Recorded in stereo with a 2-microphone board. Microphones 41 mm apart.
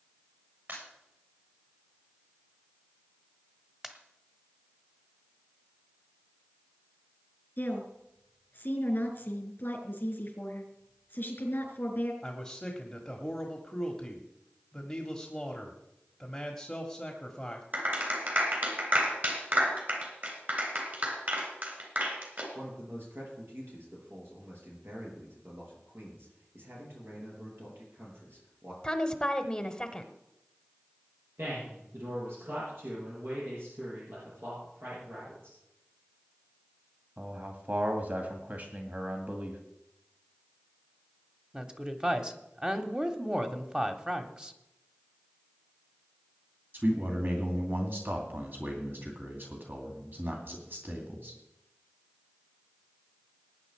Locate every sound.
0.7 s a pop: 60° right (ahead or behind), 9 m
3.8 s a pop: 5° right (ahead or behind), 1.3 m
7.6 s a woman speaking: 50° left (ahead or behind), 4.5 m
12.2 s a man speaking: 15° left (ahead or behind), 1.3 m
17.7 s a clap: 45° right (ahead or behind), 3 m
22.6 s a man speaking: 65° right (ahead or behind), 6 m
28.8 s a woman speaking: 20° left (ahead or behind), 1.0 m
31.4 s a man speaking: 65° right (ahead or behind), 7 m
37.2 s a man speaking: 40° right (ahead or behind), 1.5 m
41.5 s a woman speaking: 20° right (ahead or behind), 1.1 m
46.7 s a man speaking: 50° right (ahead or behind), 2.5 m